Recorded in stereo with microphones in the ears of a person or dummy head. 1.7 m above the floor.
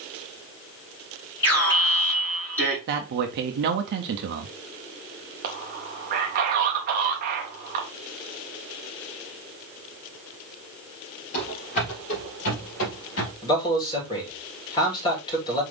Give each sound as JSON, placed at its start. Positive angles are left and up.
{"t": 1.4, "sound": "an alarm", "side_deg": 10, "distance_m": 2.5}
{"t": 2.9, "sound": "a man speaking", "side_deg": -55, "distance_m": 0.6}
{"t": 5.4, "sound": "a man speaking", "side_deg": -50, "distance_m": 0.6}
{"t": 11.3, "sound": "running footsteps", "side_deg": 35, "distance_m": 2.5}
{"t": 13.4, "sound": "a man speaking", "side_deg": 20, "distance_m": 2.5}